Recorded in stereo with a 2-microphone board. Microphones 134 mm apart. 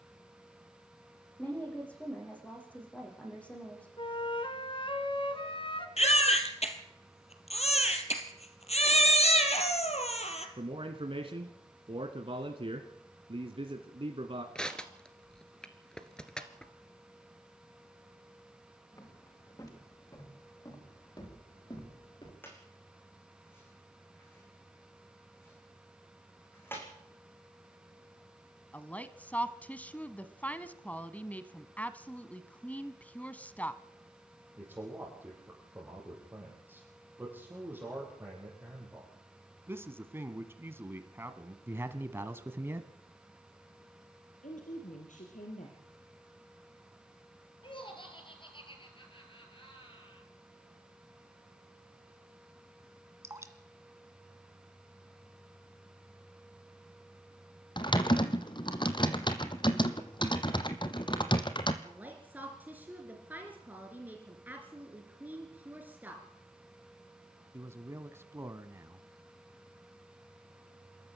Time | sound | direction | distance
1.4 | a woman speaking | 10° left (ahead or behind) | 8 m
4.0 | a flute | 45° left (ahead or behind) | 2 m
6.0 | a baby crying | 55° left (ahead or behind) | 2.5 m
10.6 | a man speaking | 45° right (ahead or behind) | 1.6 m
14.6 | crushing | 5° left (ahead or behind) | 1.6 m
18.9 | footsteps | 25° left (ahead or behind) | 6 m
22.4 | a squeak | 15° left (ahead or behind) | 5.5 m
28.7 | a woman speaking | 10° left (ahead or behind) | 1.0 m
34.6 | a man speaking | 15° right (ahead or behind) | 6.5 m
39.7 | a man speaking | 20° right (ahead or behind) | 1.6 m
41.7 | a man speaking | 15° right (ahead or behind) | 1.1 m
44.4 | a woman speaking | 75° left (ahead or behind) | 4 m
47.6 | laughter | 40° left (ahead or behind) | 3 m
53.2 | dripping | 20° right (ahead or behind) | 2.0 m
57.8 | typing on a keyboard | 35° left (ahead or behind) | 1.4 m
61.8 | a woman speaking | 15° right (ahead or behind) | 3 m
67.5 | a man speaking | 20° right (ahead or behind) | 1.2 m